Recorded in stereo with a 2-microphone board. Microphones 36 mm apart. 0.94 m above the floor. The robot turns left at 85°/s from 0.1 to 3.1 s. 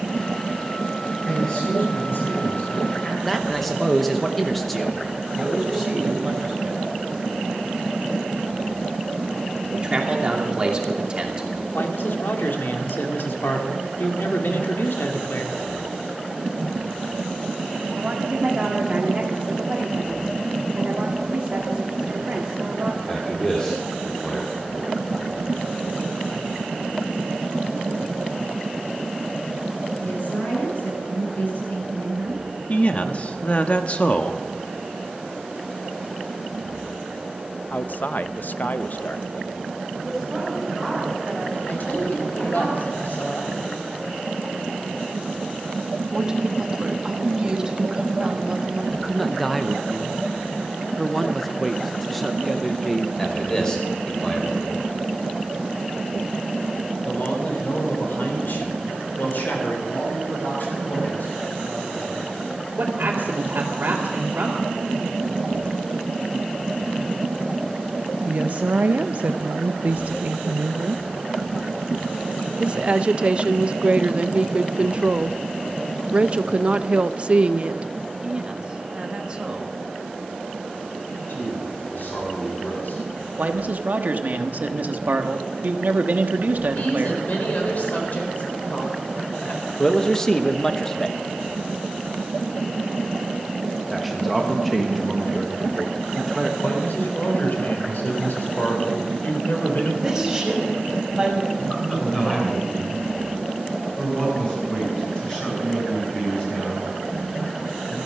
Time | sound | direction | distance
1.2 | a man speaking | 170° right | 7 m
3.2 | a man speaking | 5° left (ahead or behind) | 0.9 m
5.3 | a man speaking | 5° left (ahead or behind) | 4.5 m
9.7 | a man speaking | 25° right (ahead or behind) | 2.5 m
11.7 | a man speaking | 80° left | 1.9 m
18.0 | a woman speaking | 25° right (ahead or behind) | 1.6 m
23.1 | a man speaking | 15° left (ahead or behind) | 2.5 m
29.9 | a woman speaking | 75° left (ahead or behind) | 9 m
32.7 | a man speaking | 45° left (ahead or behind) | 1.2 m
37.7 | a man speaking | 55° left (ahead or behind) | 0.6 m
40.0 | a woman speaking | centre (ahead or behind) | 5 m
41.7 | a woman speaking | 50° left (ahead or behind) | 4 m
46.1 | a woman speaking | 25° right (ahead or behind) | 1.3 m
48.9 | a man speaking | centre (ahead or behind) | 0.6 m
53.2 | a man speaking | 20° left (ahead or behind) | 4 m
57.0 | a man speaking | 65° left (ahead or behind) | 4.5 m
59.9 | a man speaking | 55° left (ahead or behind) | 6.5 m
62.8 | a man speaking | 60° right (ahead or behind) | 2.5 m
68.2 | a woman speaking | 45° right (ahead or behind) | 0.5 m
72.6 | a woman speaking | 35° right (ahead or behind) | 0.6 m
78.2 | a man speaking | 25° right (ahead or behind) | 1.5 m
81.1 | a man speaking | 70° left (ahead or behind) | 7.5 m
83.4 | a man speaking | 55° right (ahead or behind) | 1.2 m
86.7 | a woman speaking | 45° left (ahead or behind) | 4.5 m
89.8 | a man speaking | 20° left (ahead or behind) | 1.0 m
93.9 | a man speaking | centre (ahead or behind) | 1.1 m
96.6 | a man speaking | 55° left (ahead or behind) | 3.5 m
100.0 | a woman speaking | 10° right (ahead or behind) | 5.5 m
101.6 | a man speaking | 20° left (ahead or behind) | 8 m